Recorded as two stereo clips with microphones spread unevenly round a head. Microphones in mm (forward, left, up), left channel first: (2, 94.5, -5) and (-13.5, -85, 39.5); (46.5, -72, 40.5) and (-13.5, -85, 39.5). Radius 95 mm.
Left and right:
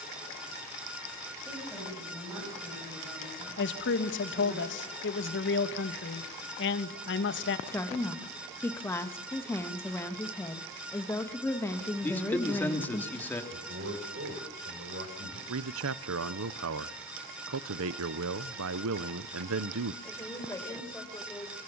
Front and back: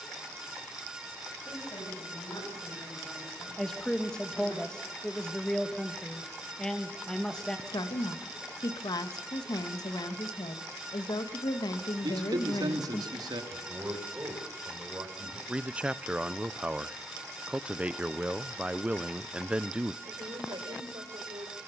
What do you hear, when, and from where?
1.4 s a woman speaking: 15° right, 8.5 m
3.6 s a man speaking: 95° left, 1.8 m
7.7 s a woman speaking: 10° left, 1.6 m
12.0 s a man speaking: 165° left, 3 m
13.5 s a man speaking: 115° right, 5.5 m
15.5 s a man speaking: 95° right, 0.7 m
20.0 s a woman speaking: 165° left, 5 m